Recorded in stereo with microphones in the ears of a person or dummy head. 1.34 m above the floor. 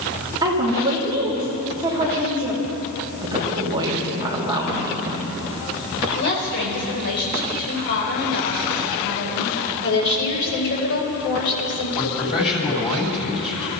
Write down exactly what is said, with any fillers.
I wonder what it means, said Hortensia. The boy is not alone. Less strange is the relationship between Clara and Donna, whether she or centrifugal force is some professional wine teacher.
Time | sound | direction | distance
0.4 | a woman speaking | 25° right (ahead or behind) | 3 m
3.2 | a woman speaking | 25° right (ahead or behind) | 3 m
6.2 | a woman speaking | 55° left (ahead or behind) | 5 m
9.8 | a woman speaking | 70° left (ahead or behind) | 7.5 m
11.9 | a man speaking | 30° left (ahead or behind) | 6 m